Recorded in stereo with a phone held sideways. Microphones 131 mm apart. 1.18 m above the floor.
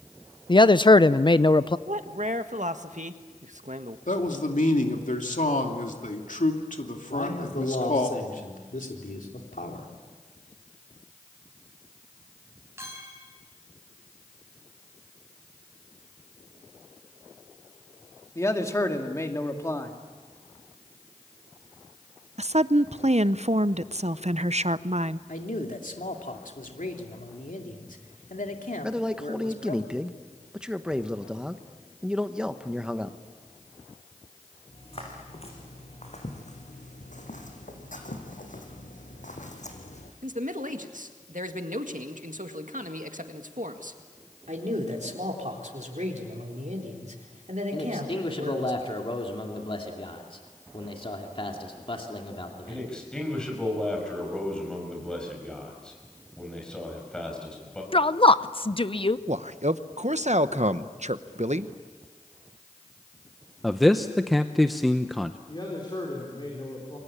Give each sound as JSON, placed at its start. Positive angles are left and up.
{"t": 0.5, "sound": "a man speaking", "side_deg": 35, "distance_m": 0.6}
{"t": 1.9, "sound": "a man speaking", "side_deg": -65, "distance_m": 1.4}
{"t": 4.1, "sound": "a man speaking", "side_deg": 70, "distance_m": 2.5}
{"t": 7.1, "sound": "a man speaking", "side_deg": 80, "distance_m": 4.0}
{"t": 12.8, "sound": "a clink", "side_deg": -20, "distance_m": 5.0}
{"t": 18.4, "sound": "a man speaking", "side_deg": 20, "distance_m": 2.0}
{"t": 22.4, "sound": "a woman speaking", "side_deg": -55, "distance_m": 0.6}
{"t": 25.3, "sound": "a man speaking", "side_deg": 75, "distance_m": 2.5}
{"t": 28.8, "sound": "a man speaking", "side_deg": -5, "distance_m": 1.2}
{"t": 34.7, "sound": "footsteps", "side_deg": 45, "distance_m": 6.5}
{"t": 40.2, "sound": "a man speaking", "side_deg": -75, "distance_m": 1.9}
{"t": 44.5, "sound": "a man speaking", "side_deg": -60, "distance_m": 4.0}
{"t": 47.7, "sound": "a man speaking", "side_deg": 40, "distance_m": 2.5}
{"t": 52.7, "sound": "a man speaking", "side_deg": 5, "distance_m": 5.5}
{"t": 57.9, "sound": "a woman speaking", "side_deg": 40, "distance_m": 0.7}
{"t": 59.3, "sound": "a man speaking", "side_deg": -60, "distance_m": 0.9}
{"t": 63.6, "sound": "a man speaking", "side_deg": 0, "distance_m": 0.7}
{"t": 65.5, "sound": "a man speaking", "side_deg": 35, "distance_m": 4.0}